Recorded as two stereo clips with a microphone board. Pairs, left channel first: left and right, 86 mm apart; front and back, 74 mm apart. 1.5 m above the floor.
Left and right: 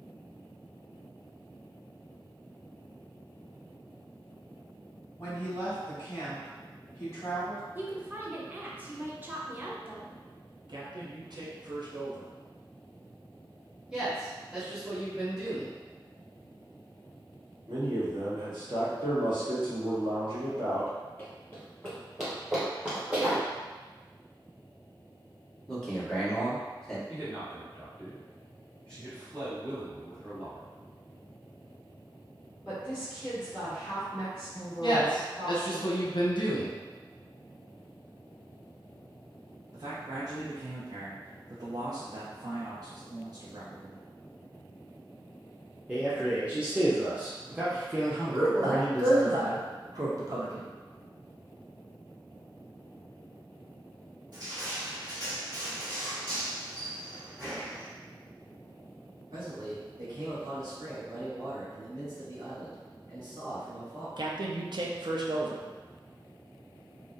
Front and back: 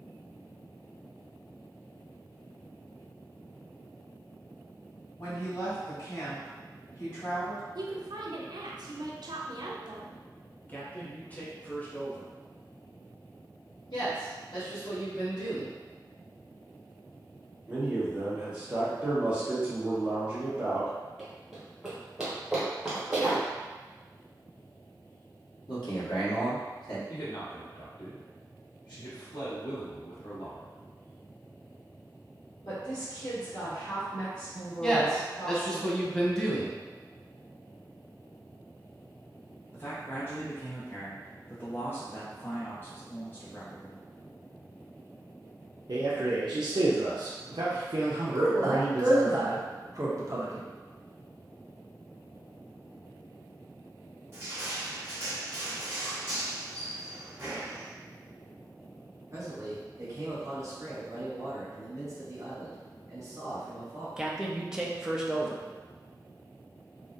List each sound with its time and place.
5.2 s a woman speaking: 35° left, 1.9 m
7.8 s a woman speaking: 160° right, 0.6 m
10.7 s a man speaking: 70° right, 0.7 m
13.9 s a man speaking: 5° right, 1.5 m
17.7 s a man speaking: 105° right, 1.1 m
21.2 s running footsteps: 90° left, 1.5 m; by 23.4 s 110° right, 1.6 m
25.7 s a man speaking: 5° left, 1.3 m
27.1 s a man speaking: 10° left, 1.7 m
32.6 s a woman speaking: 5° left, 1.8 m
34.8 s a man speaking: 80° left, 0.7 m
39.7 s a man speaking: 60° right, 0.6 m
45.9 s a man speaking: 165° right, 0.6 m
48.4 s a man speaking: 135° right, 0.9 m
54.3 s crushing: 125° right, 1.4 m
59.3 s a man speaking: 130° right, 1.4 m
64.2 s a man speaking: 100° right, 0.5 m